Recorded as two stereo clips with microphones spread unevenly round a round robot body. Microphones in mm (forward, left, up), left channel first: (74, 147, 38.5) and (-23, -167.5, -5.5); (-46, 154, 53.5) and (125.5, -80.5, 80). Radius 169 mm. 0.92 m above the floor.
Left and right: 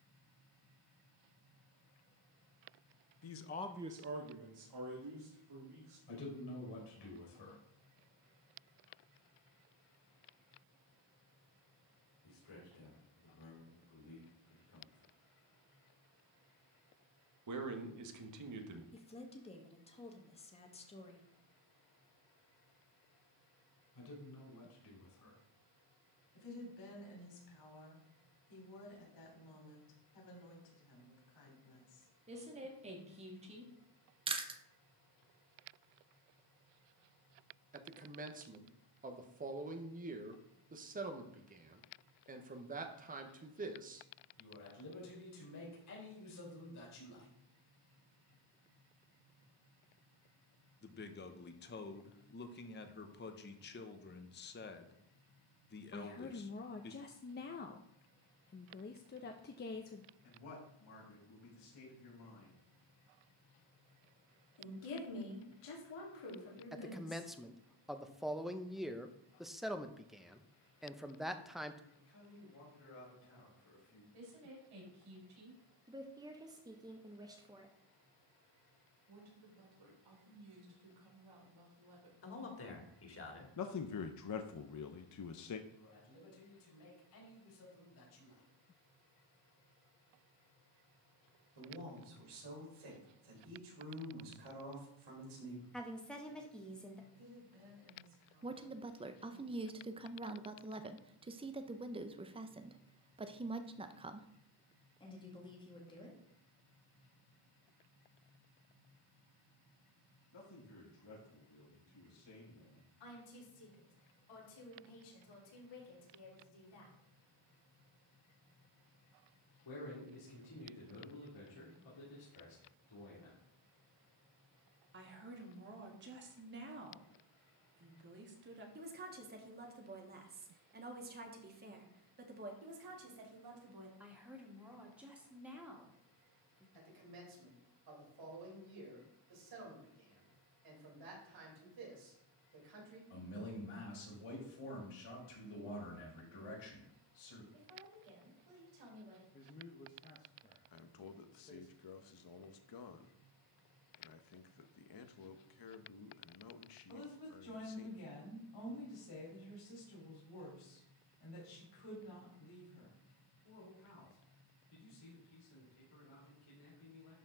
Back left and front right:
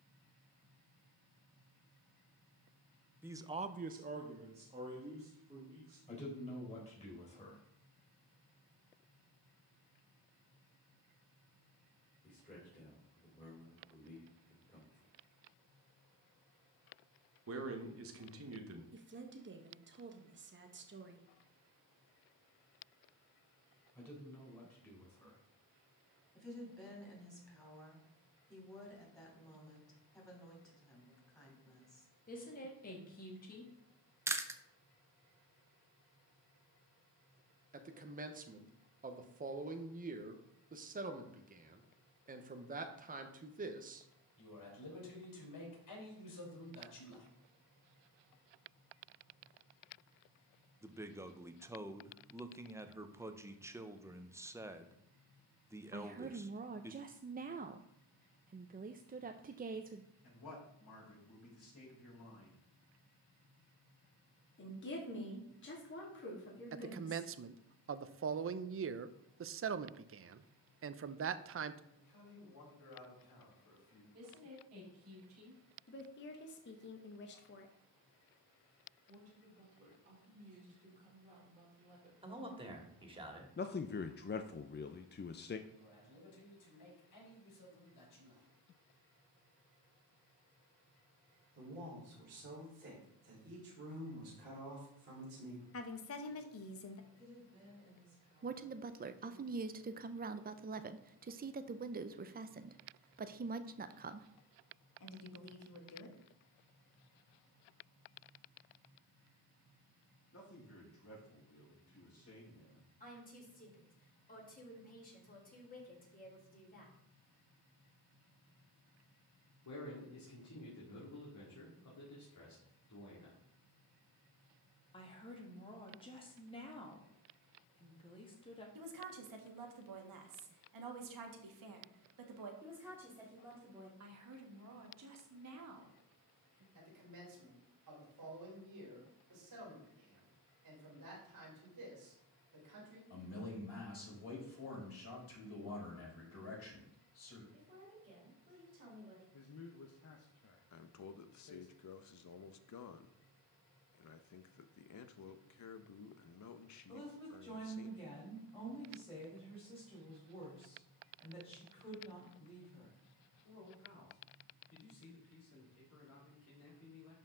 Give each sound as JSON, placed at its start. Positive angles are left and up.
{"t": 3.2, "sound": "a man speaking", "azimuth_deg": 35, "distance_m": 0.9}
{"t": 6.1, "sound": "a man speaking", "azimuth_deg": 60, "distance_m": 3.5}
{"t": 12.2, "sound": "a man speaking", "azimuth_deg": 60, "distance_m": 3.5}
{"t": 17.5, "sound": "a man speaking", "azimuth_deg": -95, "distance_m": 1.1}
{"t": 18.9, "sound": "a woman speaking", "azimuth_deg": 0, "distance_m": 1.4}
{"t": 23.9, "sound": "a man speaking", "azimuth_deg": 50, "distance_m": 3.0}
{"t": 26.4, "sound": "a woman speaking", "azimuth_deg": 50, "distance_m": 3.0}
{"t": 32.3, "sound": "a woman speaking", "azimuth_deg": -175, "distance_m": 1.7}
{"t": 34.3, "sound": "chewing", "azimuth_deg": -135, "distance_m": 0.6}
{"t": 37.7, "sound": "a man speaking", "azimuth_deg": -100, "distance_m": 0.8}
{"t": 44.4, "sound": "a man speaking", "azimuth_deg": 120, "distance_m": 3.5}
{"t": 50.8, "sound": "a man speaking", "azimuth_deg": 30, "distance_m": 0.8}
{"t": 55.9, "sound": "a woman speaking", "azimuth_deg": 10, "distance_m": 0.5}
{"t": 60.2, "sound": "a man speaking", "azimuth_deg": 90, "distance_m": 4.5}
{"t": 64.6, "sound": "a woman speaking", "azimuth_deg": 80, "distance_m": 2.5}
{"t": 66.7, "sound": "a man speaking", "azimuth_deg": -30, "distance_m": 0.6}
{"t": 71.9, "sound": "a man speaking", "azimuth_deg": 115, "distance_m": 4.0}
{"t": 74.1, "sound": "a woman speaking", "azimuth_deg": -100, "distance_m": 4.5}
{"t": 75.9, "sound": "a woman speaking", "azimuth_deg": 175, "distance_m": 0.8}
{"t": 79.1, "sound": "a woman speaking", "azimuth_deg": -120, "distance_m": 3.5}
{"t": 82.2, "sound": "a man speaking", "azimuth_deg": 20, "distance_m": 1.9}
{"t": 83.6, "sound": "a man speaking", "azimuth_deg": 95, "distance_m": 0.6}
{"t": 85.7, "sound": "a man speaking", "azimuth_deg": 110, "distance_m": 4.5}
{"t": 91.5, "sound": "a man speaking", "azimuth_deg": -110, "distance_m": 4.5}
{"t": 95.7, "sound": "a woman speaking", "azimuth_deg": 165, "distance_m": 1.0}
{"t": 97.1, "sound": "a woman speaking", "azimuth_deg": -120, "distance_m": 5.0}
{"t": 98.4, "sound": "a woman speaking", "azimuth_deg": -80, "distance_m": 0.5}
{"t": 105.0, "sound": "a woman speaking", "azimuth_deg": 150, "distance_m": 1.7}
{"t": 110.3, "sound": "a man speaking", "azimuth_deg": 90, "distance_m": 4.0}
{"t": 113.0, "sound": "a woman speaking", "azimuth_deg": 65, "distance_m": 3.5}
{"t": 119.7, "sound": "a man speaking", "azimuth_deg": 100, "distance_m": 2.5}
{"t": 124.9, "sound": "a woman speaking", "azimuth_deg": -160, "distance_m": 1.4}
{"t": 128.8, "sound": "a woman speaking", "azimuth_deg": -50, "distance_m": 1.5}
{"t": 132.6, "sound": "a woman speaking", "azimuth_deg": -135, "distance_m": 1.9}
{"t": 134.0, "sound": "a woman speaking", "azimuth_deg": -25, "distance_m": 1.8}
{"t": 136.8, "sound": "a man speaking", "azimuth_deg": -85, "distance_m": 4.0}
{"t": 143.1, "sound": "a man speaking", "azimuth_deg": 85, "distance_m": 5.5}
{"t": 147.5, "sound": "a woman speaking", "azimuth_deg": -120, "distance_m": 4.0}
{"t": 149.3, "sound": "a man speaking", "azimuth_deg": 140, "distance_m": 0.8}
{"t": 150.7, "sound": "a man speaking", "azimuth_deg": 105, "distance_m": 0.7}
{"t": 156.9, "sound": "a woman speaking", "azimuth_deg": 55, "distance_m": 3.5}
{"t": 163.4, "sound": "a man speaking", "azimuth_deg": 85, "distance_m": 3.5}